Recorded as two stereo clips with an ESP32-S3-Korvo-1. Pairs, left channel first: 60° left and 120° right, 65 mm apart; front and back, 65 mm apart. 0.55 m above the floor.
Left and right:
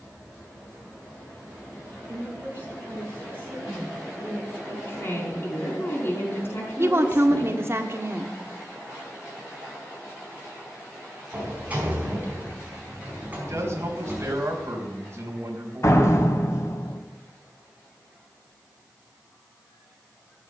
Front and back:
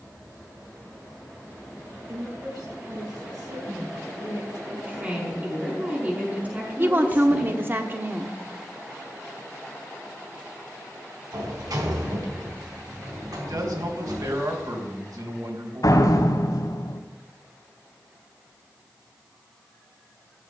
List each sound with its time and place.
2.1 s a woman speaking: 175° right, 6 m; by 4.6 s 175° left, 4 m
4.7 s a woman speaking: 115° left, 5.5 m
6.8 s a woman speaking: 140° right, 1.5 m
11.3 s a sliding door: 175° left, 4 m
13.4 s a man speaking: 165° right, 4 m
15.8 s a door slam: 20° left, 2 m